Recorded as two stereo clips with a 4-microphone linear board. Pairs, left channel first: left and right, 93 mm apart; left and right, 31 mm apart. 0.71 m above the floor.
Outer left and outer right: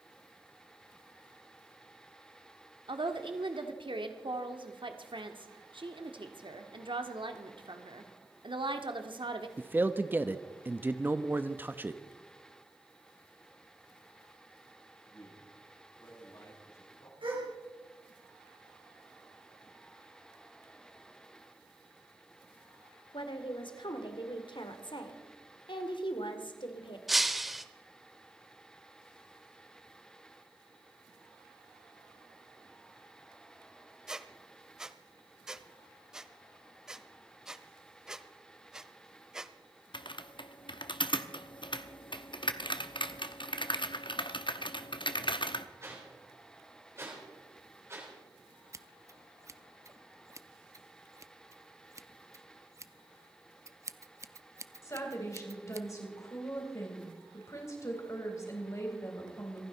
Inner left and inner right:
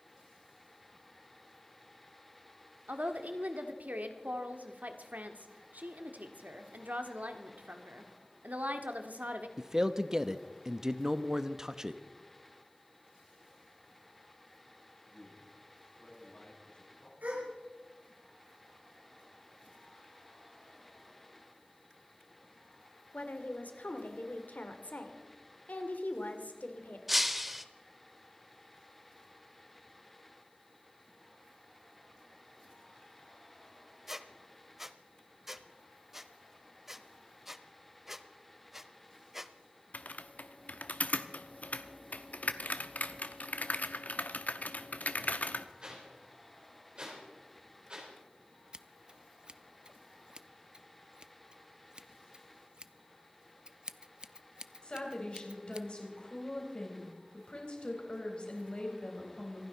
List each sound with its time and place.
2.9 s a woman speaking: 65° right (ahead or behind), 1.5 m
9.6 s a man speaking: 20° right (ahead or behind), 0.6 m
15.1 s a man speaking: 45° left (ahead or behind), 6 m
17.2 s a gasp: 70° right (ahead or behind), 4 m
23.1 s a woman speaking: 65° left (ahead or behind), 1.8 m
27.1 s breaking glass: centre (ahead or behind), 0.8 m
34.1 s a squeak: 5° right (ahead or behind), 0.7 m
39.9 s typing on a keyboard: 60° left (ahead or behind), 0.8 m
45.8 s a whoosh: 30° right (ahead or behind), 3.5 m
48.7 s scissors: 35° right (ahead or behind), 0.5 m
54.8 s a woman speaking: 35° left (ahead or behind), 3.5 m